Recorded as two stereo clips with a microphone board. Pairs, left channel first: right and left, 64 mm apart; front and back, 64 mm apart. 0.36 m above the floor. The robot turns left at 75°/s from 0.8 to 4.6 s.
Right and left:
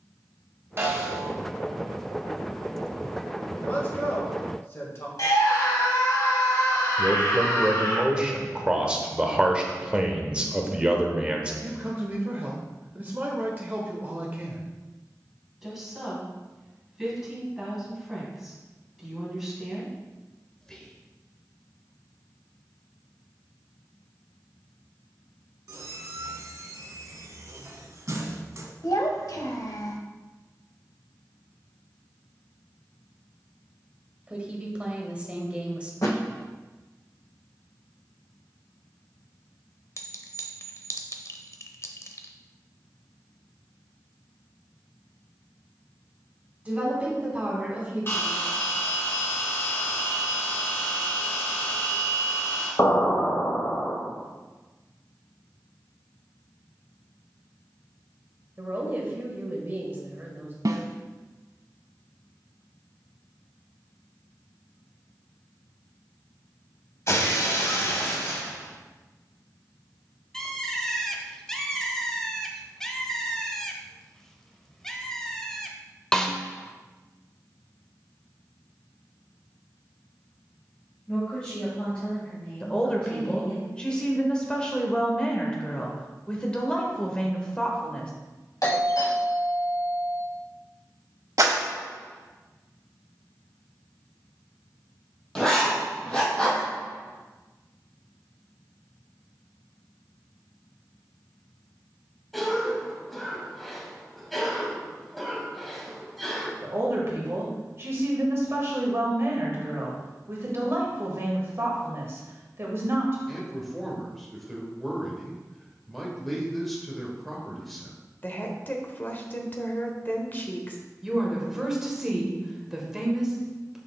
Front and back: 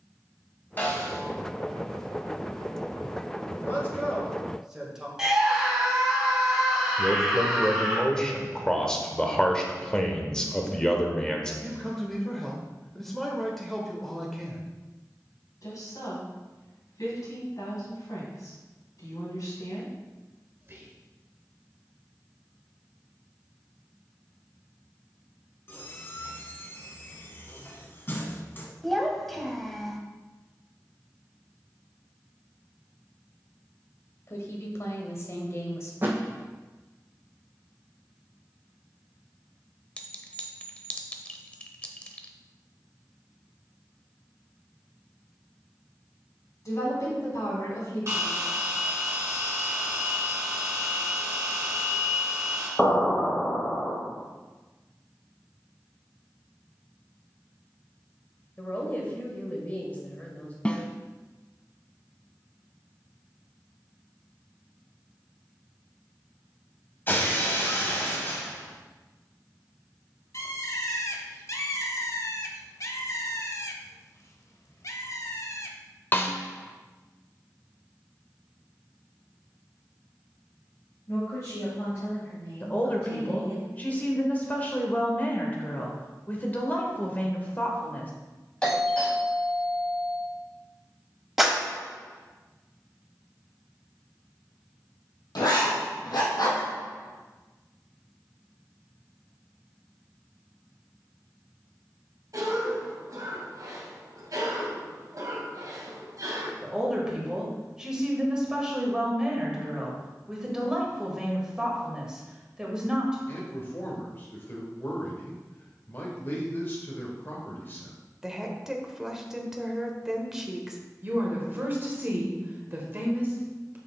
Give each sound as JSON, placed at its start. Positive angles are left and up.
{"t": 0.8, "sound": "a snare drum", "azimuth_deg": 50, "distance_m": 2.5}
{"t": 3.6, "sound": "a man speaking", "azimuth_deg": -25, "distance_m": 1.8}
{"t": 5.2, "sound": "a scream", "azimuth_deg": -100, "distance_m": 3.0}
{"t": 7.0, "sound": "a man speaking", "azimuth_deg": 55, "distance_m": 0.8}
{"t": 11.6, "sound": "a man speaking", "azimuth_deg": 80, "distance_m": 0.9}
{"t": 15.6, "sound": "a woman speaking", "azimuth_deg": 5, "distance_m": 3.0}
{"t": 20.6, "sound": "whispering", "azimuth_deg": -165, "distance_m": 1.0}
{"t": 25.7, "sound": "a squeak", "azimuth_deg": 55, "distance_m": 0.9}
{"t": 28.8, "sound": "a child speaking", "azimuth_deg": -90, "distance_m": 1.1}
{"t": 34.3, "sound": "a woman speaking", "azimuth_deg": 25, "distance_m": 1.4}
{"t": 36.0, "sound": "a thud", "azimuth_deg": -120, "distance_m": 1.8}
{"t": 40.0, "sound": "a clink", "azimuth_deg": -65, "distance_m": 0.6}
{"t": 46.6, "sound": "a woman speaking", "azimuth_deg": 20, "distance_m": 3.5}
{"t": 48.1, "sound": "a bell", "azimuth_deg": -135, "distance_m": 2.5}
{"t": 52.8, "sound": "an explosion", "azimuth_deg": -70, "distance_m": 0.9}
{"t": 58.6, "sound": "a woman speaking", "azimuth_deg": 50, "distance_m": 1.6}
{"t": 60.6, "sound": "a snare drum", "azimuth_deg": 70, "distance_m": 0.6}
{"t": 67.1, "sound": "breaking glass", "azimuth_deg": -55, "distance_m": 1.2}
{"t": 70.3, "sound": "a bird", "azimuth_deg": -10, "distance_m": 0.8}
{"t": 76.1, "sound": "a snare drum", "azimuth_deg": -20, "distance_m": 0.7}
{"t": 81.1, "sound": "a woman speaking", "azimuth_deg": -25, "distance_m": 2.0}
{"t": 82.6, "sound": "a woman speaking", "azimuth_deg": -30, "distance_m": 1.2}
{"t": 88.6, "sound": "a doorbell", "azimuth_deg": -75, "distance_m": 2.5}
{"t": 91.4, "sound": "a clap", "azimuth_deg": 95, "distance_m": 1.7}
{"t": 95.3, "sound": "writing", "azimuth_deg": -15, "distance_m": 2.5}
{"t": 102.3, "sound": "a cough", "azimuth_deg": -175, "distance_m": 1.8}
{"t": 106.6, "sound": "a woman speaking", "azimuth_deg": 105, "distance_m": 1.7}
{"t": 113.3, "sound": "a man speaking", "azimuth_deg": -5, "distance_m": 1.2}
{"t": 118.2, "sound": "a woman speaking", "azimuth_deg": -105, "distance_m": 0.9}
{"t": 121.0, "sound": "a woman speaking", "azimuth_deg": 170, "distance_m": 1.4}